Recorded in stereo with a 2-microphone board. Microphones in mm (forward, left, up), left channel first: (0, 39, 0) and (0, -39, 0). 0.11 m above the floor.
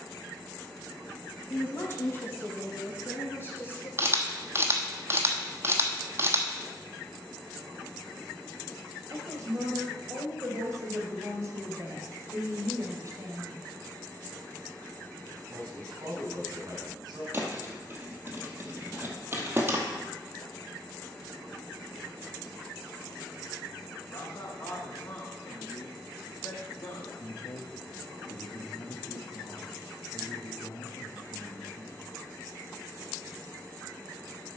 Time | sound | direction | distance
1.5 | a woman speaking | 35° left (ahead or behind) | 3.5 m
4.0 | a camera shutter | 30° right (ahead or behind) | 1.3 m
9.1 | a woman speaking | 40° right (ahead or behind) | 2.5 m
15.5 | a man speaking | 60° right (ahead or behind) | 4 m
17.3 | a thud | 30° right (ahead or behind) | 1.7 m
24.1 | a man speaking | 40° left (ahead or behind) | 5 m
27.2 | a man speaking | 55° left (ahead or behind) | 2.5 m